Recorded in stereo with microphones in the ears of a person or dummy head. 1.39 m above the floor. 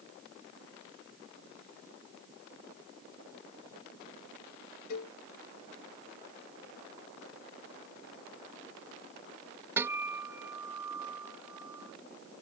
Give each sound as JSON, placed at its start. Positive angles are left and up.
{"t": 4.9, "sound": "a cowbell", "side_deg": 65}
{"t": 9.8, "sound": "a guitar", "side_deg": -15}